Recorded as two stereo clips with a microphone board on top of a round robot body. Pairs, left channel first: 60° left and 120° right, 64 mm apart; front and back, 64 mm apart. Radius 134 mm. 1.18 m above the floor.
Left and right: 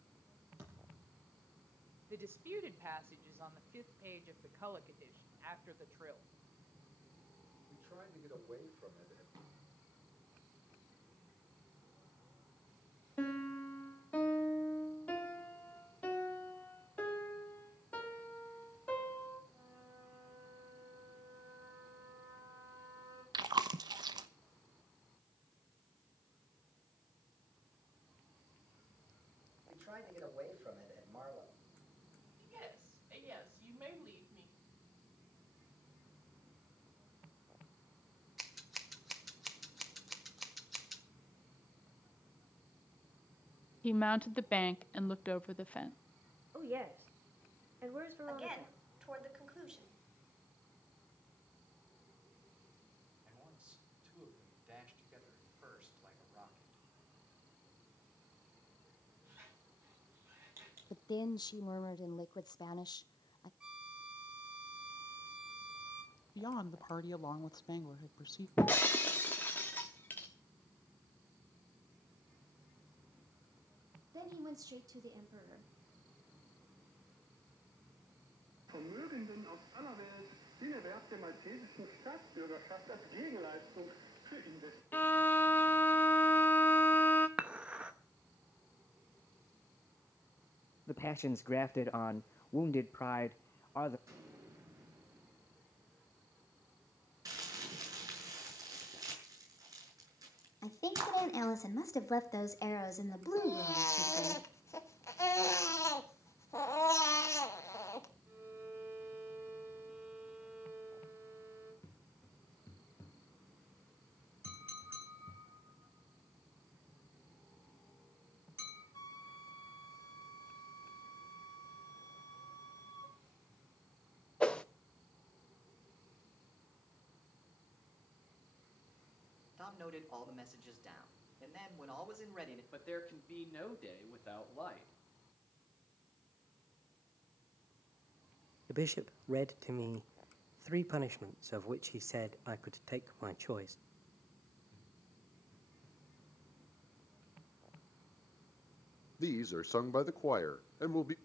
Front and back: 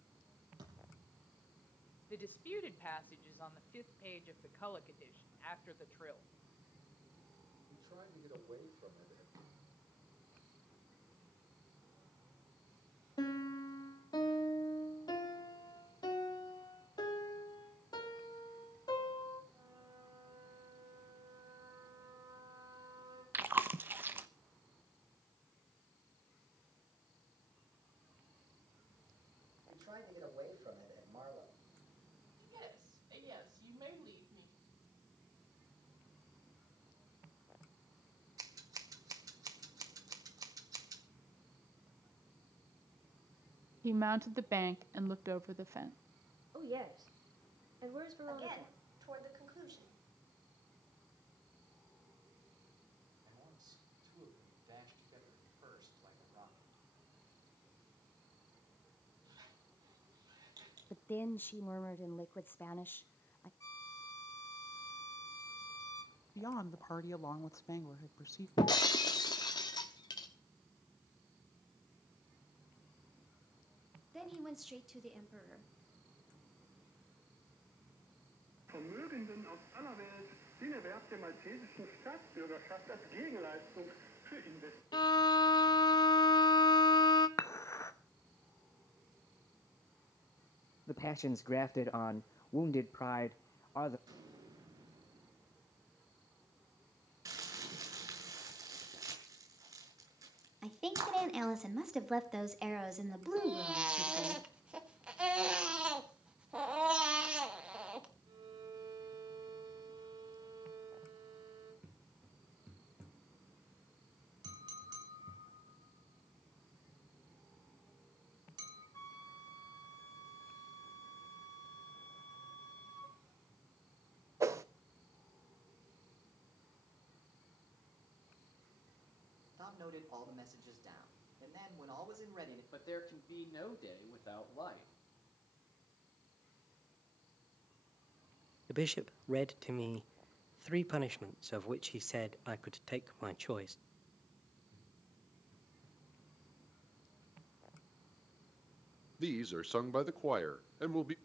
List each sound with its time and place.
0.6 s a thud: 175° right, 7.5 m
2.1 s a woman speaking: 65° right, 1.2 m
7.7 s a man speaking: straight behind, 4.5 m
9.3 s a snare drum: 150° right, 6.5 m
13.2 s a piano: 10° right, 2.5 m
19.5 s a flute: 160° right, 6 m
23.3 s chewing: 120° right, 1.0 m
29.7 s a man speaking: 175° right, 9.5 m
32.4 s a woman speaking: straight behind, 9 m
38.4 s scissors: 150° left, 2 m
43.8 s a woman speaking: 130° left, 0.6 m
46.5 s a woman speaking: 175° right, 2.5 m
48.3 s a woman speaking: 160° left, 6 m
53.2 s a man speaking: 170° left, 6 m
59.2 s a squeak: 175° right, 7 m
60.9 s a woman speaking: 60° left, 0.6 m
63.6 s a violin: 45° right, 1.5 m
66.3 s a woman speaking: 40° left, 0.7 m
68.6 s breaking glass: 5° right, 1.0 m
74.1 s a woman speaking: 95° right, 3 m
78.7 s a man speaking: 130° right, 1.8 m
84.9 s a violin: 5° right, 1.1 m
87.4 s dishes clattering: 45° right, 0.9 m
90.9 s a man speaking: 20° left, 0.6 m
94.1 s an explosion: 165° right, 8 m
97.2 s crumpling: 150° right, 7 m
100.6 s a woman speaking: 95° left, 2 m
103.4 s a baby crying: 105° left, 1.9 m
108.3 s a violin: 175° left, 3 m
111.8 s footsteps: 110° left, 2 m; by 115.4 s 60° right, 1.7 m
114.4 s a clink: 175° right, 10 m
118.9 s a flute: 50° left, 1.0 m
124.4 s a whoosh: 135° left, 0.7 m
129.6 s a man speaking: 160° left, 4 m
132.7 s a man speaking: 10° right, 3.5 m
138.7 s a man speaking: 100° right, 0.6 m
144.7 s footsteps: 155° right, 9 m; by 148.2 s 165° right, 9.5 m
149.2 s a man speaking: 95° left, 0.8 m